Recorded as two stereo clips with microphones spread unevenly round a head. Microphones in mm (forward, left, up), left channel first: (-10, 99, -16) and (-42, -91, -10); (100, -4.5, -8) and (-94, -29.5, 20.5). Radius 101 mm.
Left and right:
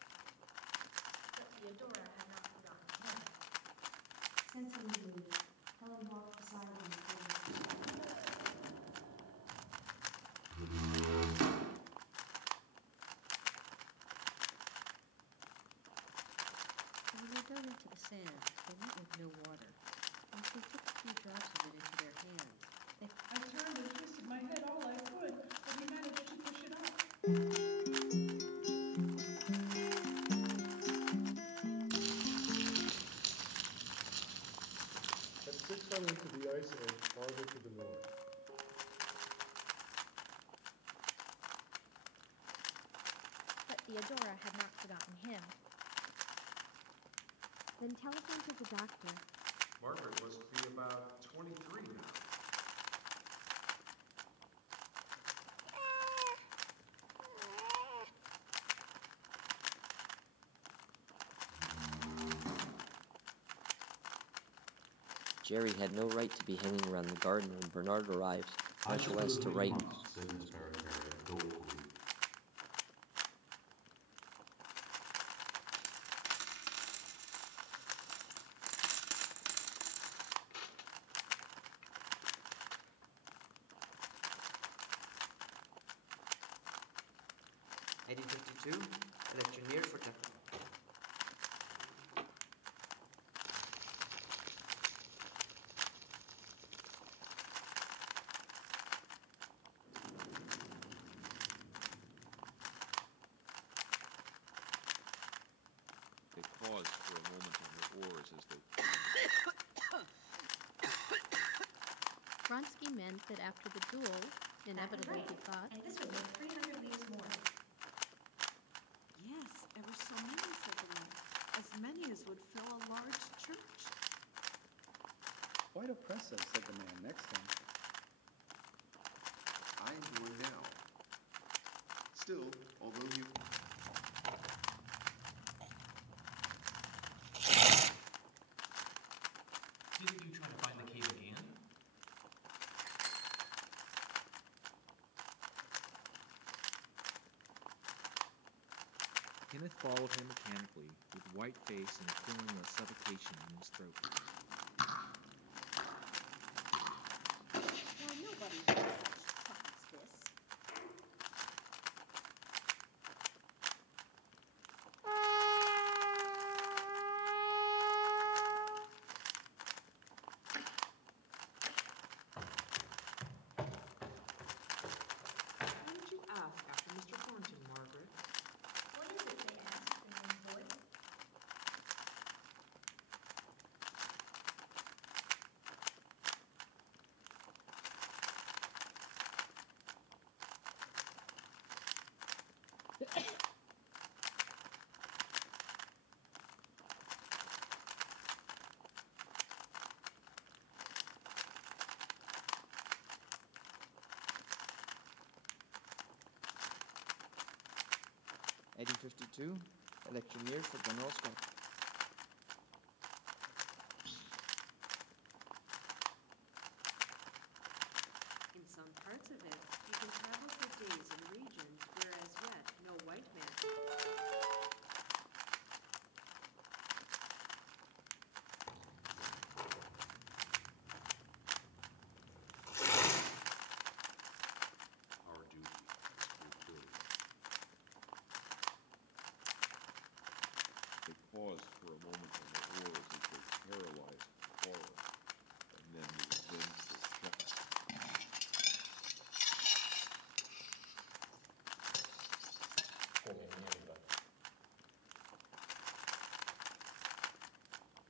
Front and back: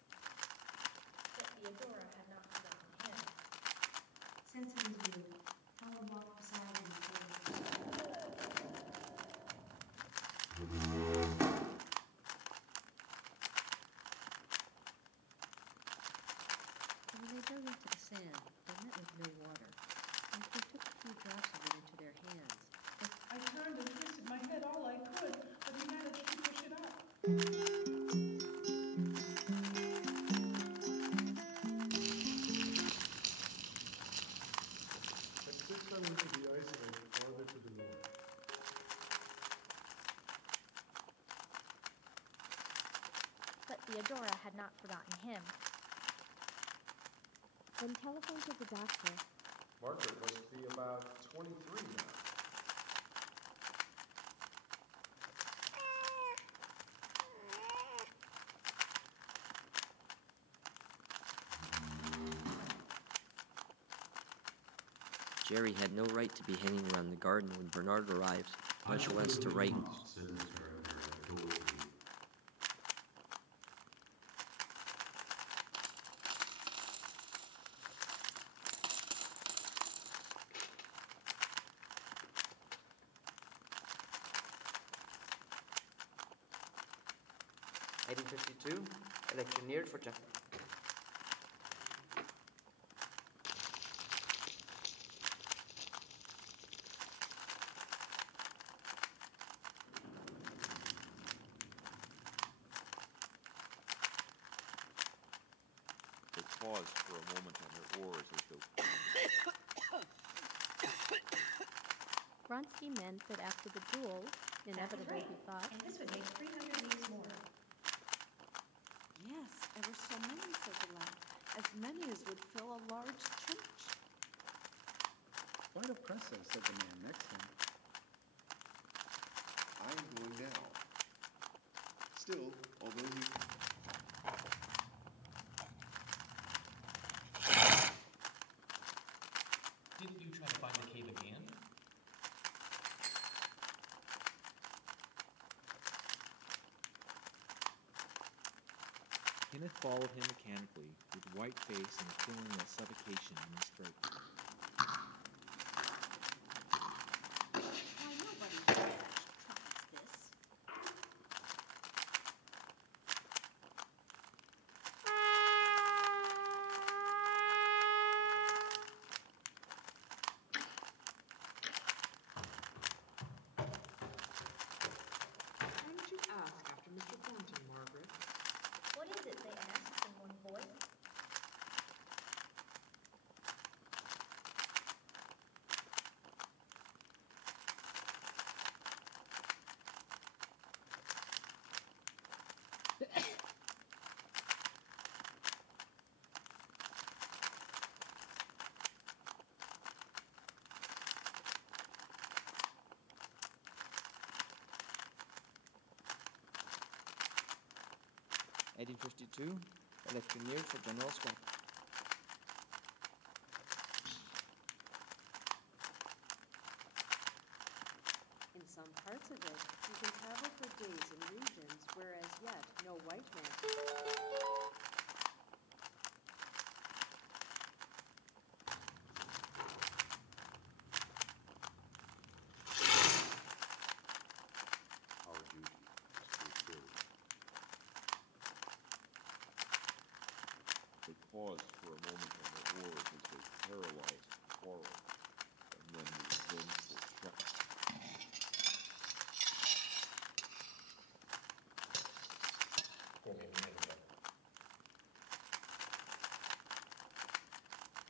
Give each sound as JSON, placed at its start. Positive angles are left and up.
{"t": 1.4, "sound": "a woman speaking", "azimuth_deg": -120, "distance_m": 5.0}
{"t": 4.5, "sound": "a woman speaking", "azimuth_deg": -30, "distance_m": 9.0}
{"t": 7.5, "sound": "an explosion", "azimuth_deg": -90, "distance_m": 2.5}
{"t": 10.5, "sound": "a door slam", "azimuth_deg": -95, "distance_m": 1.8}
{"t": 17.1, "sound": "a woman speaking", "azimuth_deg": -130, "distance_m": 1.7}
{"t": 23.3, "sound": "a woman speaking", "azimuth_deg": -45, "distance_m": 6.5}
{"t": 27.2, "sound": "a guitar", "azimuth_deg": 130, "distance_m": 0.7}
{"t": 31.9, "sound": "crumpling", "azimuth_deg": -125, "distance_m": 4.5}
{"t": 35.5, "sound": "a man speaking", "azimuth_deg": 175, "distance_m": 3.5}
{"t": 37.8, "sound": "a piano", "azimuth_deg": -30, "distance_m": 2.5}
{"t": 43.7, "sound": "a woman speaking", "azimuth_deg": 85, "distance_m": 1.0}
{"t": 47.8, "sound": "a woman speaking", "azimuth_deg": 60, "distance_m": 0.6}
{"t": 49.8, "sound": "a man speaking", "azimuth_deg": -100, "distance_m": 5.5}
{"t": 55.6, "sound": "a cat meowing", "azimuth_deg": -145, "distance_m": 0.7}
{"t": 61.5, "sound": "a door slam", "azimuth_deg": -175, "distance_m": 4.5}
{"t": 65.4, "sound": "a man speaking", "azimuth_deg": -165, "distance_m": 0.5}
{"t": 68.8, "sound": "a man speaking", "azimuth_deg": 160, "distance_m": 5.5}
{"t": 75.7, "sound": "a dropped coin", "azimuth_deg": -115, "distance_m": 0.6}
{"t": 80.5, "sound": "crushing", "azimuth_deg": 60, "distance_m": 2.0}
{"t": 88.0, "sound": "a man speaking", "azimuth_deg": -90, "distance_m": 2.5}
{"t": 90.2, "sound": "a drawer", "azimuth_deg": -150, "distance_m": 0.7}
{"t": 93.5, "sound": "crumpling", "azimuth_deg": -35, "distance_m": 0.6}
{"t": 99.8, "sound": "an explosion", "azimuth_deg": -5, "distance_m": 8.0}
{"t": 106.4, "sound": "a man speaking", "azimuth_deg": -90, "distance_m": 0.6}
{"t": 108.8, "sound": "a cough", "azimuth_deg": -115, "distance_m": 0.6}
{"t": 112.5, "sound": "a woman speaking", "azimuth_deg": 105, "distance_m": 0.5}
{"t": 114.8, "sound": "a woman speaking", "azimuth_deg": -120, "distance_m": 7.5}
{"t": 119.2, "sound": "a woman speaking", "azimuth_deg": 95, "distance_m": 1.5}
{"t": 125.8, "sound": "a man speaking", "azimuth_deg": -150, "distance_m": 1.3}
{"t": 129.8, "sound": "a man speaking", "azimuth_deg": -120, "distance_m": 2.5}
{"t": 133.3, "sound": "tearing paper", "azimuth_deg": -115, "distance_m": 0.8}
{"t": 140.0, "sound": "a man speaking", "azimuth_deg": 65, "distance_m": 6.5}
{"t": 142.8, "sound": "a bicycle bell", "azimuth_deg": -125, "distance_m": 4.5}
{"t": 149.5, "sound": "a man speaking", "azimuth_deg": -120, "distance_m": 0.6}
{"t": 154.0, "sound": "a clap", "azimuth_deg": 20, "distance_m": 7.0}
{"t": 158.0, "sound": "a woman speaking", "azimuth_deg": 5, "distance_m": 2.5}
{"t": 160.7, "sound": "a clunk", "azimuth_deg": 30, "distance_m": 1.7}
{"t": 165.0, "sound": "a trumpet", "azimuth_deg": -170, "distance_m": 1.4}
{"t": 170.5, "sound": "ticking", "azimuth_deg": -25, "distance_m": 2.5}
{"t": 172.4, "sound": "running footsteps", "azimuth_deg": -5, "distance_m": 5.0}
{"t": 175.8, "sound": "a woman speaking", "azimuth_deg": 50, "distance_m": 3.0}
{"t": 178.9, "sound": "a woman speaking", "azimuth_deg": -85, "distance_m": 4.5}
{"t": 193.0, "sound": "a sneeze", "azimuth_deg": 30, "distance_m": 0.6}
{"t": 208.8, "sound": "a man speaking", "azimuth_deg": -130, "distance_m": 0.8}
{"t": 214.1, "sound": "a clunk", "azimuth_deg": -35, "distance_m": 9.0}
{"t": 218.5, "sound": "a woman speaking", "azimuth_deg": -65, "distance_m": 1.9}
{"t": 223.6, "sound": "a piano", "azimuth_deg": -110, "distance_m": 1.3}
{"t": 228.7, "sound": "tearing paper", "azimuth_deg": 5, "distance_m": 4.0}
{"t": 235.2, "sound": "a man speaking", "azimuth_deg": 85, "distance_m": 2.5}
{"t": 241.1, "sound": "a man speaking", "azimuth_deg": 115, "distance_m": 1.1}
{"t": 246.3, "sound": "cutlery clinking", "azimuth_deg": 130, "distance_m": 3.0}
{"t": 253.2, "sound": "a man speaking", "azimuth_deg": -30, "distance_m": 5.0}